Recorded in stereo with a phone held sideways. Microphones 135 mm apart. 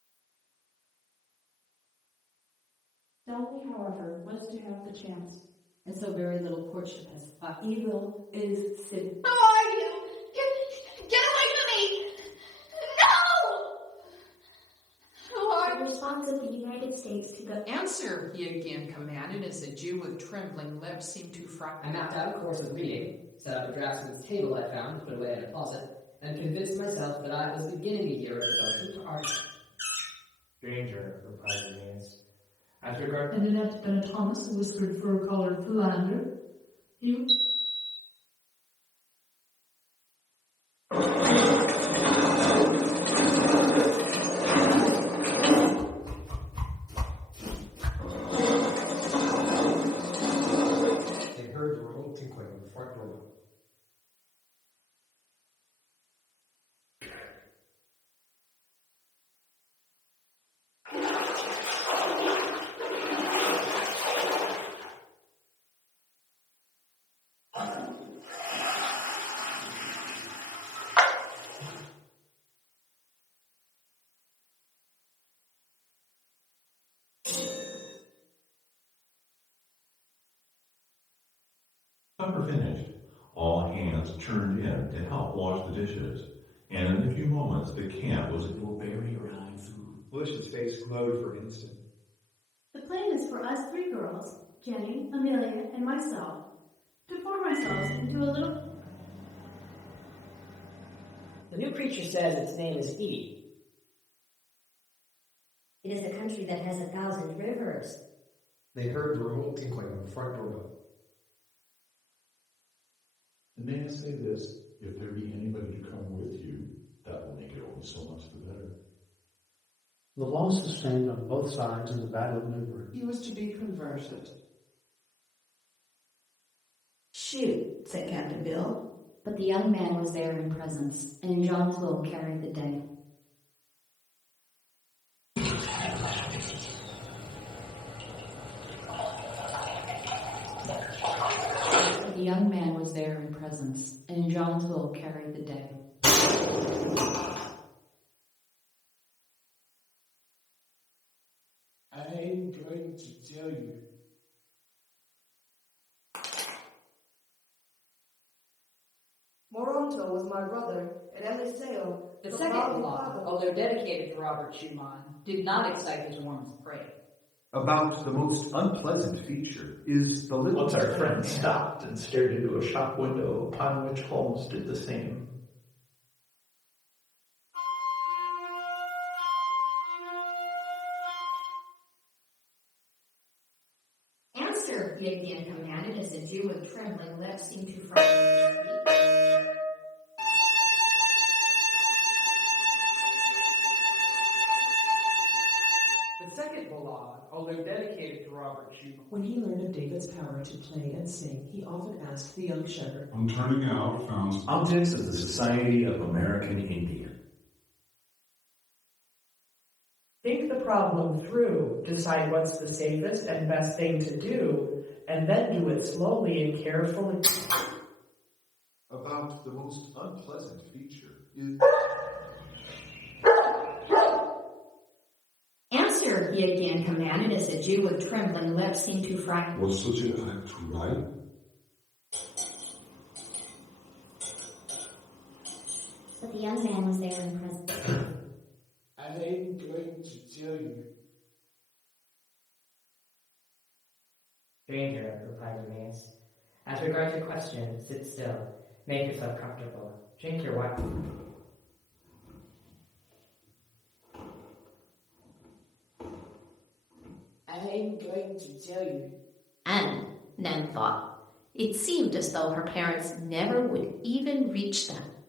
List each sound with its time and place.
3.3 s a woman speaking: 30° right (ahead or behind), 1.3 m; by 5.4 s 45° left (ahead or behind), 1.2 m
5.8 s a woman speaking: 25° right (ahead or behind), 1.5 m
7.6 s a woman speaking: 20° right (ahead or behind), 1.1 m
9.2 s a shout: 35° left (ahead or behind), 0.9 m
15.7 s a woman speaking: 10° left (ahead or behind), 0.6 m
17.7 s a woman speaking: 5° left (ahead or behind), 0.5 m
21.8 s a man speaking: 65° left (ahead or behind), 1.3 m
28.4 s a squeak: 15° right (ahead or behind), 0.7 m
30.6 s a man speaking: 35° right (ahead or behind), 1.1 m
33.3 s a woman speaking: 35° left (ahead or behind), 1.7 m
37.3 s a chime: 35° right (ahead or behind), 0.9 m
40.9 s crushing: 15° left (ahead or behind), 0.8 m
45.8 s a whoosh: 30° right (ahead or behind), 0.7 m
48.0 s crushing: 35° left (ahead or behind), 0.9 m
51.3 s a man speaking: 35° left (ahead or behind), 1.6 m
57.0 s whispering: 15° right (ahead or behind), 0.6 m
60.9 s a splash: 35° left (ahead or behind), 1.3 m
67.5 s a toilet flushing: 80° left, 1.1 m
71.0 s a clap: 5° right (ahead or behind), 0.7 m
77.2 s a chime: 75° left (ahead or behind), 1.2 m
82.2 s a man speaking: 55° left (ahead or behind), 1.3 m
88.6 s a man speaking: 20° left (ahead or behind), 0.8 m
90.1 s a man speaking: 45° left (ahead or behind), 1.2 m
92.7 s a woman speaking: 15° left (ahead or behind), 0.8 m
97.5 s a microwave: 20° right (ahead or behind), 1.0 m
101.5 s a man speaking: 65° left (ahead or behind), 0.7 m
105.8 s a woman speaking: 60° left (ahead or behind), 1.1 m
108.8 s a man speaking: 25° left (ahead or behind), 0.7 m
113.6 s a man speaking: 40° left (ahead or behind), 1.7 m
120.2 s a man speaking: 40° left (ahead or behind), 1.0 m
122.9 s a woman speaking: centre (ahead or behind), 1.0 m
127.1 s a woman speaking: centre (ahead or behind), 1.1 m
129.2 s a woman speaking: 10° right (ahead or behind), 0.6 m
135.4 s a splash: 40° left (ahead or behind), 0.6 m
142.0 s a woman speaking: 5° right (ahead or behind), 0.7 m
146.0 s a gunshot: 45° left (ahead or behind), 1.6 m
151.9 s a man speaking: 40° left (ahead or behind), 1.7 m
156.1 s a pop: 30° right (ahead or behind), 0.6 m
159.5 s a woman speaking: 30° right (ahead or behind), 0.9 m
162.2 s a woman speaking: 40° left (ahead or behind), 1.0 m
167.5 s a man speaking: 15° left (ahead or behind), 0.6 m
170.6 s a man speaking: centre (ahead or behind), 1.2 m
177.5 s a flute: 40° left (ahead or behind), 1.5 m
184.3 s a woman speaking: 30° left (ahead or behind), 1.4 m
188.0 s a fire alarm: 15° left (ahead or behind), 1.6 m
190.2 s a violin: 30° left (ahead or behind), 0.6 m
196.2 s a woman speaking: 15° right (ahead or behind), 0.8 m
199.1 s a woman speaking: 15° right (ahead or behind), 0.5 m
203.1 s a man speaking: 55° left (ahead or behind), 1.6 m
204.5 s a man speaking: 20° right (ahead or behind), 1.0 m
210.2 s a woman speaking: 15° right (ahead or behind), 1.2 m
217.2 s scissors: 30° left (ahead or behind), 0.6 m
218.9 s a man speaking: 35° left (ahead or behind), 0.8 m
221.6 s a dog barking: 30° left (ahead or behind), 1.2 m
225.7 s a woman speaking: 55° left (ahead or behind), 0.8 m
229.5 s a man speaking: 50° left (ahead or behind), 1.4 m
232.1 s cutlery clinking: 55° left (ahead or behind), 1.5 m
236.2 s a woman speaking: 45° right (ahead or behind), 0.7 m
237.7 s dripping: 35° left (ahead or behind), 0.7 m
239.0 s a man speaking: 35° right (ahead or behind), 0.6 m
244.7 s a man speaking: 35° left (ahead or behind), 0.7 m
250.8 s a thud: 5° left (ahead or behind), 1.0 m
257.5 s a man speaking: 30° left (ahead or behind), 0.9 m
259.6 s a woman speaking: 5° left (ahead or behind), 0.5 m